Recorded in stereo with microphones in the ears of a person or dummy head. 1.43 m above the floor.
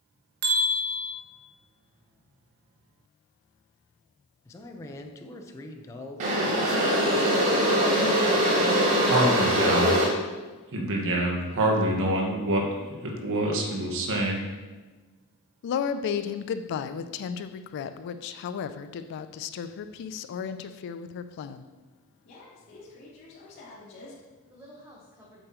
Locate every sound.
0.4 s a bell: 60° right (ahead or behind), 1.0 m
4.5 s a man speaking: 20° left (ahead or behind), 0.9 m
6.2 s boiling: 40° right (ahead or behind), 1.5 m
9.1 s a man speaking: 70° right (ahead or behind), 1.6 m
15.6 s a woman speaking: 55° left (ahead or behind), 0.5 m
22.2 s a woman speaking: 50° left (ahead or behind), 2.5 m
24.5 s a woman speaking: 10° right (ahead or behind), 1.3 m